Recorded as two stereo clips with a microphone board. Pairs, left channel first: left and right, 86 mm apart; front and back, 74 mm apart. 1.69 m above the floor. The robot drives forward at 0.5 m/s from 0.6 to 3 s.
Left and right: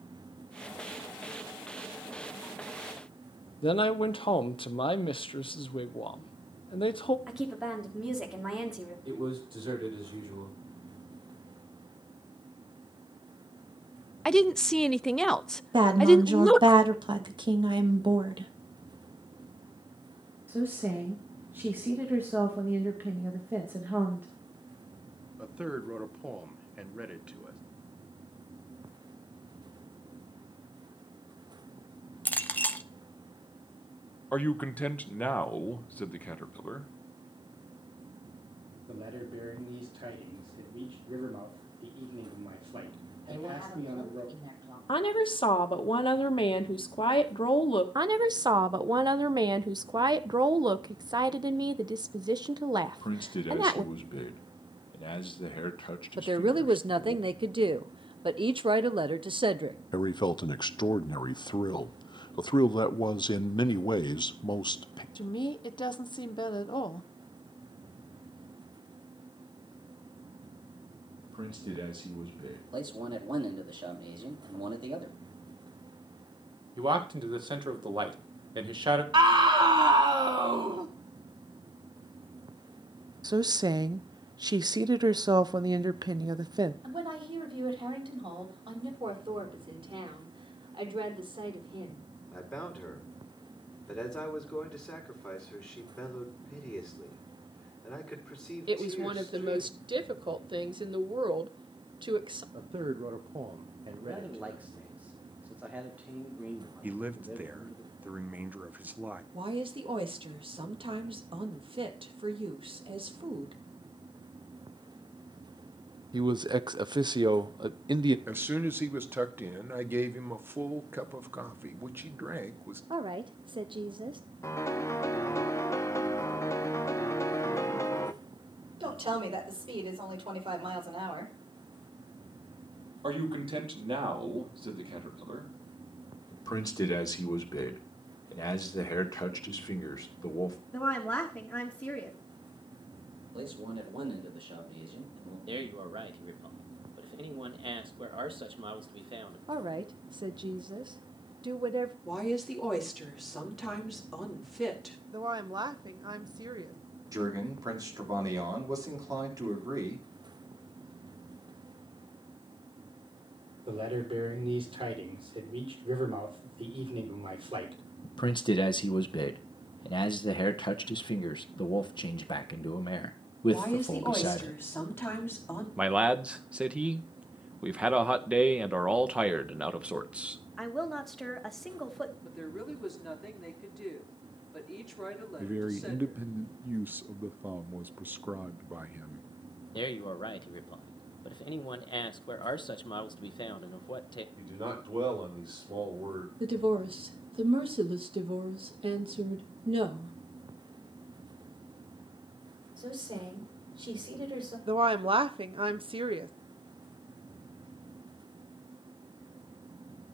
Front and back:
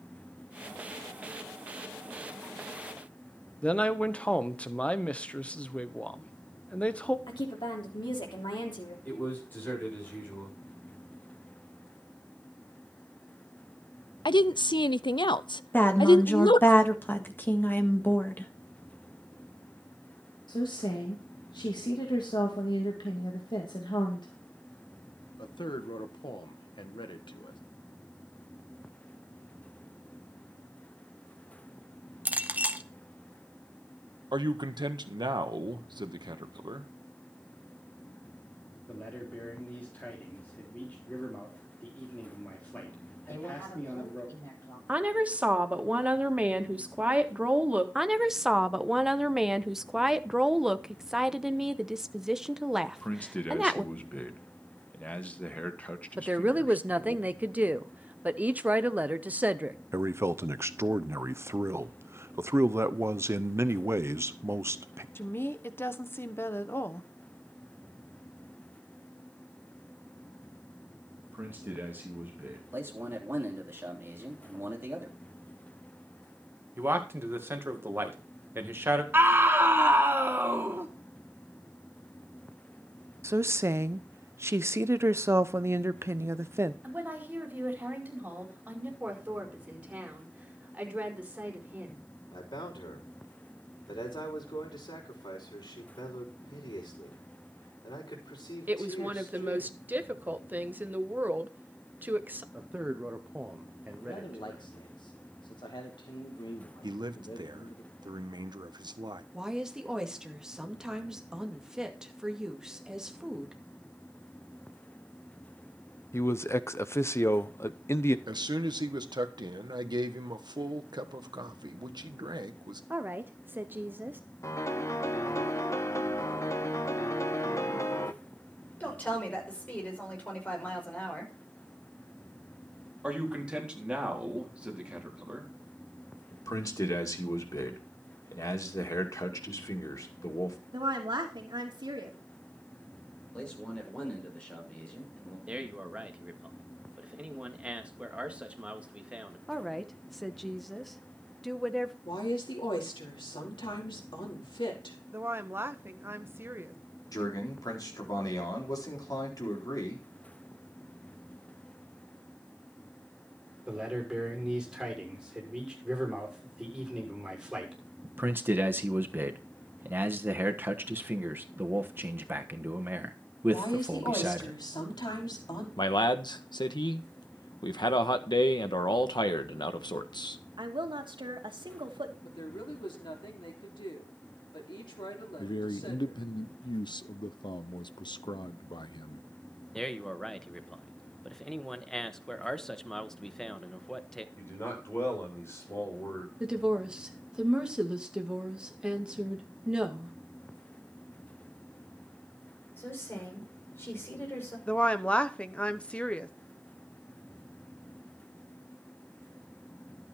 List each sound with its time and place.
3.6 s a man speaking: 75° left, 1.1 m
7.3 s a woman speaking: 5° right, 3.5 m
9.1 s a man speaking: 70° right, 8 m
14.2 s a woman speaking: 10° left, 0.5 m
15.7 s a woman speaking: 65° right, 1.7 m
20.5 s a woman speaking: 20° right, 2.5 m
25.4 s a man speaking: 10° right, 1.5 m
32.2 s a clink: 140° left, 0.8 m
34.3 s a man speaking: 165° left, 1.4 m
38.9 s a man speaking: 70° right, 3.5 m
43.3 s a man speaking: 55° right, 9.5 m
44.9 s a woman speaking: 105° left, 1.6 m
48.0 s a woman speaking: 100° right, 0.9 m
52.8 s a man speaking: 70° left, 1.3 m
56.2 s a woman speaking: 110° right, 0.9 m
59.9 s a man speaking: 125° left, 0.8 m
65.2 s a woman speaking: 60° left, 1.1 m
71.2 s a man speaking: 115° right, 2.5 m
72.7 s a man speaking: 120° right, 3.5 m
76.8 s a man speaking: 120° right, 2 m
79.1 s a scream: 115° right, 3.5 m
83.2 s a woman speaking: 125° right, 0.8 m
86.8 s a woman speaking: 115° right, 5 m
89.0 s a woman speaking: 110° right, 5 m
92.3 s a man speaking: 10° left, 5.5 m
98.7 s a woman speaking: 115° right, 1.2 m
102.5 s a man speaking: 110° right, 1.1 m
104.0 s a man speaking: 15° right, 2 m
106.8 s a man speaking: 160° right, 1.2 m
109.3 s a woman speaking: 100° right, 2 m
116.1 s a man speaking: 55° right, 0.8 m
118.3 s a man speaking: 155° right, 1.4 m
122.9 s a woman speaking: 115° right, 0.9 m
124.4 s a piano: 40° left, 0.9 m
128.8 s a woman speaking: 70° right, 5.5 m
133.0 s a man speaking: 105° right, 4 m
136.3 s a man speaking: 45° left, 2.5 m
140.7 s a woman speaking: 160° left, 2.5 m
143.3 s a man speaking: 75° right, 6 m
145.5 s a man speaking: 105° right, 2 m
149.5 s a woman speaking: 90° right, 1.0 m
152.1 s a woman speaking: straight ahead, 4.5 m
155.1 s a woman speaking: 125° right, 1.1 m
157.1 s a man speaking: 40° right, 4 m
163.7 s a man speaking: 100° right, 7 m
168.0 s a man speaking: 120° left, 1.2 m
173.5 s a woman speaking: 25° left, 5 m
175.8 s a man speaking: 15° right, 1.3 m
180.6 s a woman speaking: straight behind, 2 m
182.2 s a woman speaking: straight ahead, 3.5 m
185.4 s a man speaking: 20° right, 0.9 m
189.7 s a man speaking: 80° left, 1.1 m
194.3 s a man speaking: 60° right, 5.5 m
196.4 s a woman speaking: 100° right, 2.5 m
202.8 s a woman speaking: 60° right, 6 m
204.7 s a woman speaking: 75° right, 1.0 m